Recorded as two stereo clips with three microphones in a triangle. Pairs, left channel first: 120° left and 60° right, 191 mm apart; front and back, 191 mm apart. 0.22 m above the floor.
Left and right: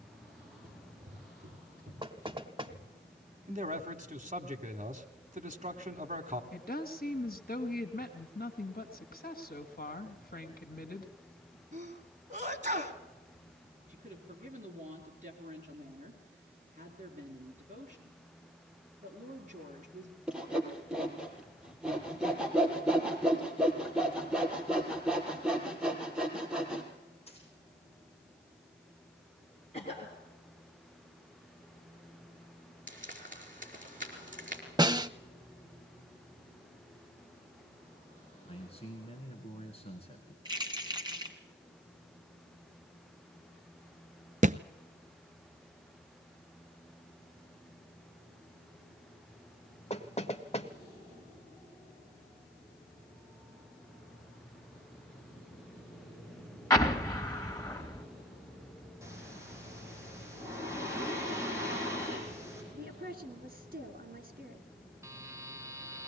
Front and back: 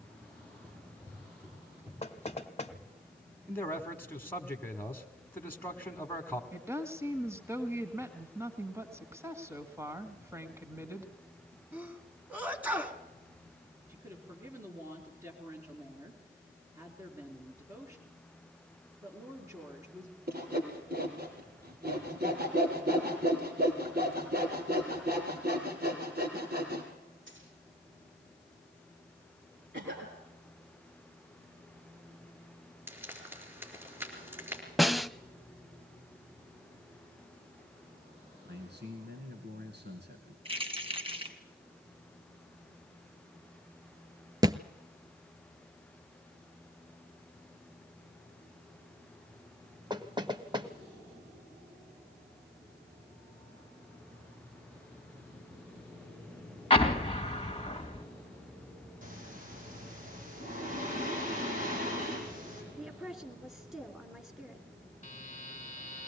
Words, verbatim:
In their efforts to subjugate us, the destruction of our cop... It does seem as though he had met with nothing but success so far, Frank admitted. She could have forgiven the want of deferential manner, had there been any devotion. But Lord George was... I've seen many a glorious sunset. The oppression was still on my spirit.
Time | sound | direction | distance
0.6 | running footsteps | 95° right | 5 m
2.0 | knocking | 15° right | 1.1 m
3.5 | a man speaking | 75° right | 1.7 m
6.5 | a woman speaking | 105° left | 2 m
11.7 | a sneeze | 100° right | 2.5 m
13.9 | a woman speaking | 105° right | 4.5 m
20.3 | sawing | 145° right | 4 m
27.3 | a dropped coin | straight behind | 6.5 m
29.7 | a cough | 175° left | 4 m
32.9 | frying | 100° right | 4.5 m
34.8 | a snare drum | 90° right | 0.5 m
38.5 | a man speaking | 175° left | 2.5 m
40.5 | keys jangling | 125° right | 1.9 m
44.4 | a thud | 110° right | 0.6 m
49.9 | knocking | 130° left | 1.1 m
56.7 | an explosion | 55° left | 1.5 m
59.0 | breathing | 135° right | 6 m
62.7 | a woman speaking | 95° right | 2.5 m
65.0 | a buzzer | 5° left | 1.5 m